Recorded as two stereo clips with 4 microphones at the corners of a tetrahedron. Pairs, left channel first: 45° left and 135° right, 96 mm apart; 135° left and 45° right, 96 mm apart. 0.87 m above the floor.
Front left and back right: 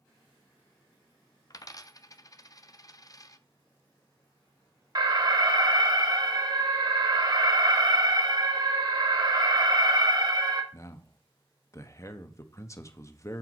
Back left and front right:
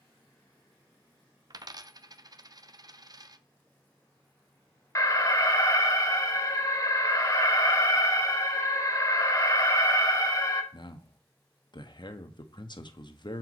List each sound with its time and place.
1.5 s a dropped coin: straight ahead, 0.5 m
5.0 s an alarm: 170° right, 1.5 m
10.7 s a man speaking: 100° left, 1.0 m